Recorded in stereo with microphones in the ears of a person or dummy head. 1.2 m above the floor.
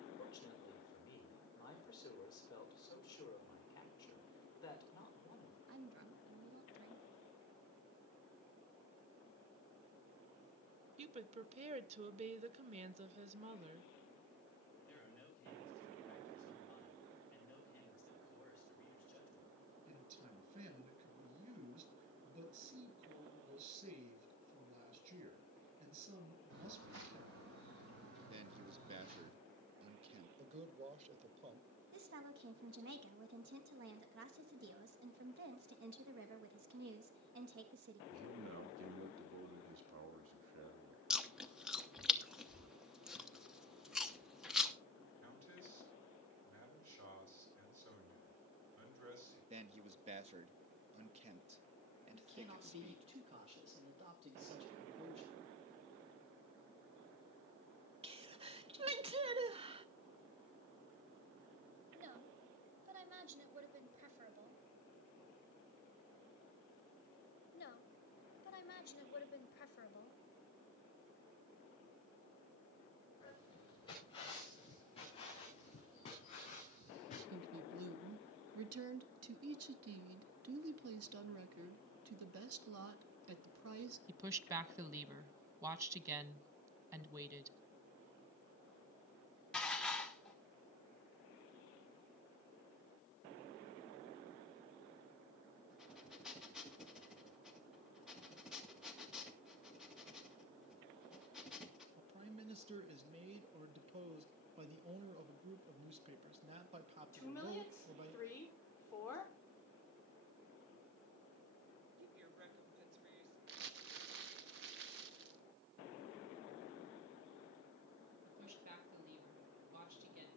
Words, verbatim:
Fortunately for me, my pursuers felt so sure of my capture that not one of them... I'm drunk. I'm not drunk. Cupid prepared to obey the commands of his mother. There are no kings to be reckless or blind, and no kings to coerce the reader's judgment. In a time of famine, it could be used, but seed corn was saved for last year, and some must be kept. Then he was battered, unkempt. A good wash at the pump. This fellow came from Jamaica with intent to land at Gracias a Dios, and from thence to enter the river with his canoes and take the city. He now gave up devoted his powers of shadow. Countess, Madame Chas, and Sonia undressed. Then he was battered, unkempt, and thick cannot be too cautious in adopting such a conclusion. No, but I imagine it would have been preferable. No, but I imagine it would have been preferable. Company Blue returned to each a deed duly placed on record to the best lot at the price. He pushed back the lever, watched again, and waited. Minister is made or deposed by the owner of a group of newspapers, not by popular Two millions? Vote or by three? Four? Give me your recompense, Reese. He pushed back the lever, watched again,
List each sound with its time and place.
0.2 s a man speaking: 25° left (ahead or behind), 4 m
5.7 s a woman speaking: 65° right (ahead or behind), 1.4 m
11.0 s a woman speaking: 35° right (ahead or behind), 1.1 m
14.8 s a man speaking: 15° left (ahead or behind), 9 m
19.9 s a man speaking: 45° right (ahead or behind), 6.5 m
26.5 s footsteps: 70° right (ahead or behind), 5 m; by 29.3 s 45° right (ahead or behind), 5 m
28.3 s a man speaking: 35° right (ahead or behind), 0.6 m
30.4 s a man speaking: 40° right (ahead or behind), 1.2 m
31.9 s a woman speaking: 60° right (ahead or behind), 1.5 m
38.1 s a man speaking: 80° right, 1.7 m
41.1 s chewing: centre (ahead or behind), 0.8 m
45.2 s a man speaking: 80° right, 7 m
49.5 s a man speaking: 30° right (ahead or behind), 0.8 m
52.1 s a man speaking: 30° right (ahead or behind), 2 m
58.0 s a sneeze: 25° right (ahead or behind), 0.5 m
62.0 s a woman speaking: 50° right (ahead or behind), 2.5 m
67.5 s a woman speaking: 55° left (ahead or behind), 1.2 m
73.2 s footsteps: 30° left (ahead or behind), 7 m; by 77.2 s 45° left (ahead or behind), 6.5 m
77.3 s a woman speaking: 80° right, 1.8 m
84.1 s a woman speaking: 20° right (ahead or behind), 1.1 m
89.5 s dishes clattering: 5° left (ahead or behind), 1.5 m
95.7 s breathing: centre (ahead or behind), 1.9 m
102.0 s a man speaking: 25° right (ahead or behind), 1.2 m
107.1 s a woman speaking: 20° left (ahead or behind), 4.5 m
112.0 s a woman speaking: 65° right (ahead or behind), 3.5 m
113.5 s crumpling: 60° right (ahead or behind), 0.8 m
118.2 s a woman speaking: 45° right (ahead or behind), 3 m